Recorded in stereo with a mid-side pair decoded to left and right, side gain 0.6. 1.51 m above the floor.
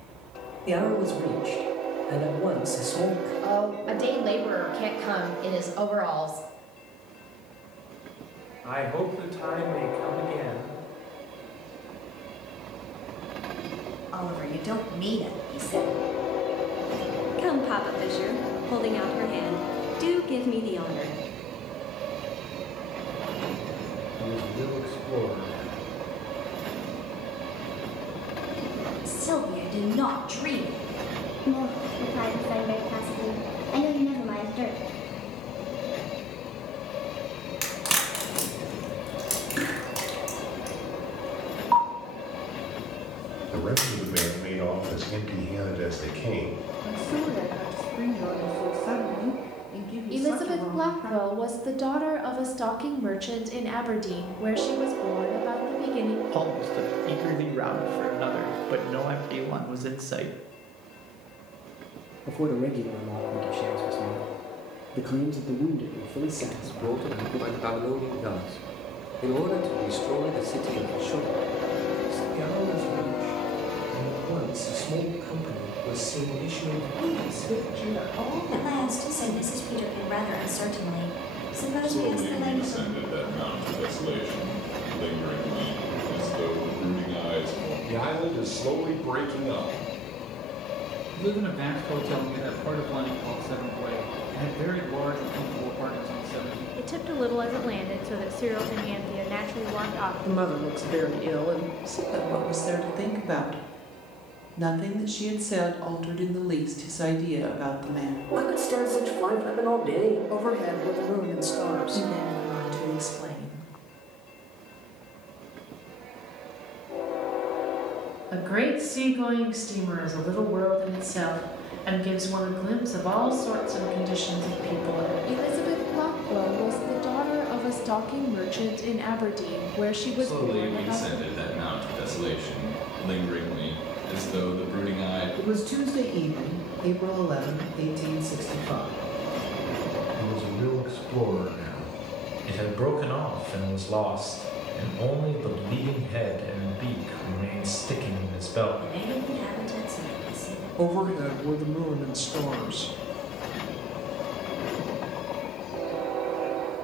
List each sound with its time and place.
0.7 s a man speaking: 20° right, 1.3 m
3.4 s a woman speaking: 70° right, 0.7 m
8.6 s a man speaking: 10° right, 1.1 m
14.1 s a woman speaking: 5° right, 1.1 m
17.4 s a woman speaking: 50° left, 0.7 m
24.2 s a man speaking: 25° right, 1.3 m
29.1 s a woman speaking: 70° left, 0.7 m
31.5 s a woman speaking: 35° left, 0.6 m
37.6 s a crack: 25° right, 1.6 m
43.5 s a man speaking: 30° right, 1.4 m
46.8 s a woman speaking: 10° left, 0.6 m
50.1 s a woman speaking: 20° right, 0.8 m
56.3 s a man speaking: 65° right, 0.6 m
62.3 s a man speaking: 5° left, 0.6 m
66.4 s a man speaking: 10° left, 0.8 m
72.3 s a man speaking: 50° right, 1.2 m
77.0 s a woman speaking: 20° right, 1.0 m
78.5 s a woman speaking: 65° left, 0.9 m
81.8 s a man speaking: 50° right, 0.9 m
87.8 s a man speaking: 30° right, 1.3 m
91.2 s a man speaking: 40° right, 0.5 m
96.8 s a woman speaking: 10° right, 0.5 m
100.2 s a woman speaking: 20° right, 0.7 m
102.1 s a woman speaking: 15° right, 1.2 m
108.4 s a man speaking: 35° right, 1.2 m
110.3 s a woman speaking: 35° left, 0.6 m
111.9 s a woman speaking: 25° right, 1.1 m
118.3 s a woman speaking: 35° right, 1.5 m
125.3 s a woman speaking: 55° left, 0.6 m
130.2 s a man speaking: 35° right, 1.5 m
135.4 s a man speaking: 60° right, 0.6 m
140.2 s a man speaking: 20° right, 1.5 m
142.5 s a man speaking: 25° right, 1.3 m
148.8 s a woman speaking: 35° right, 1.5 m
150.8 s a woman speaking: 20° right, 0.6 m